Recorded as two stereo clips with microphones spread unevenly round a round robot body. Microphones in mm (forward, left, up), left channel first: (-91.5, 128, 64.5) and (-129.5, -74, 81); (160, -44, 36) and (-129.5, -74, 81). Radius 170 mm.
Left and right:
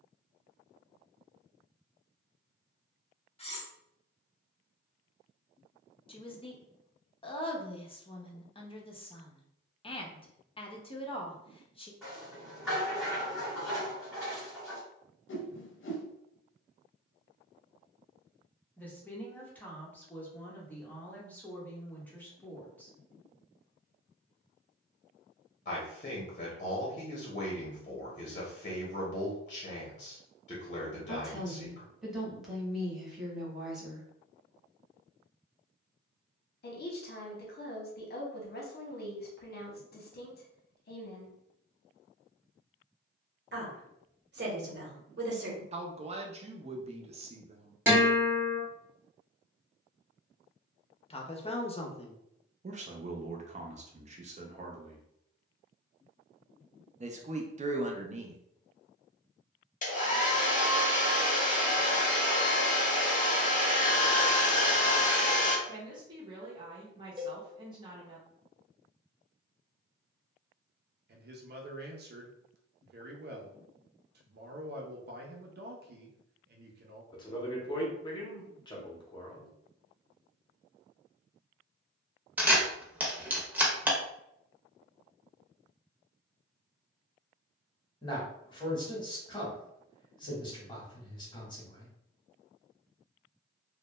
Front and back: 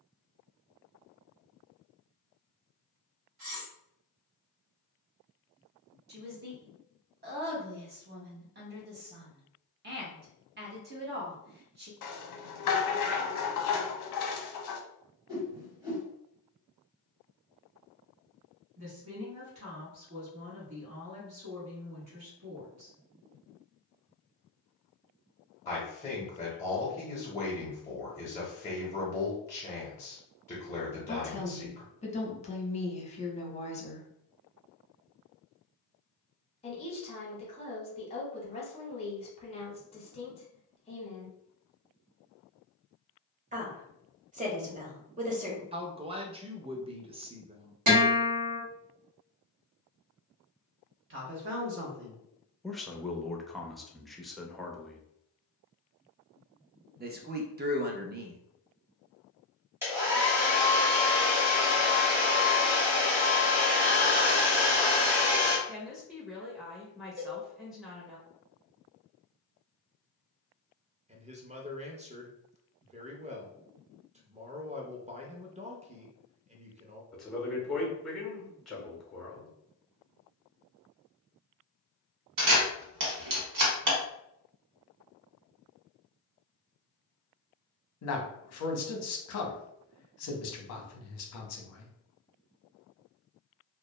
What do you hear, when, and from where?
3.4 s cutlery clinking: 140° left, 1.1 m
6.1 s a woman speaking: 130° left, 0.8 m
12.0 s a rattle: 15° right, 0.6 m
15.3 s a whoosh: 105° left, 0.8 m
18.8 s a woman speaking: 155° left, 1.2 m
25.6 s a man speaking: 70° left, 0.8 m
31.1 s a woman speaking: 5° right, 0.8 m
36.6 s a woman speaking: 65° left, 0.8 m
43.5 s a woman speaking: 110° right, 1.1 m
45.7 s a woman speaking: 110° right, 0.5 m
47.9 s a guitar: 175° left, 1.6 m
51.1 s a man speaking: 135° left, 0.7 m
52.6 s a man speaking: 70° right, 0.5 m
57.0 s a man speaking: 130° right, 0.6 m
59.8 s a hair dryer: 100° left, 1.0 m
65.7 s a woman speaking: 60° right, 0.6 m
67.2 s a cowbell: 170° right, 1.4 m
71.1 s a man speaking: 105° right, 0.6 m
77.1 s a man speaking: 75° left, 0.8 m
82.4 s a camera shutter: straight behind, 0.8 m
88.0 s a man speaking: 15° left, 0.7 m